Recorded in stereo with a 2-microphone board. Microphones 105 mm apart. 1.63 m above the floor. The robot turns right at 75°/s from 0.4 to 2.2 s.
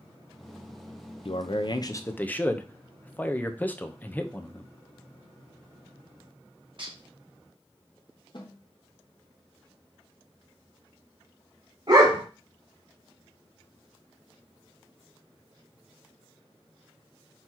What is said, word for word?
You are very anxious that they should. Fire your pistol and hit one of them.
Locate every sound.
1.2 s a man speaking: 90° left, 0.6 m; by 4.7 s 160° left, 0.6 m
6.8 s dishes clattering: 50° right (ahead or behind), 1.2 m
8.3 s a snare drum: 45° left (ahead or behind), 1.1 m
11.9 s a dog barking: 50° right (ahead or behind), 1.7 m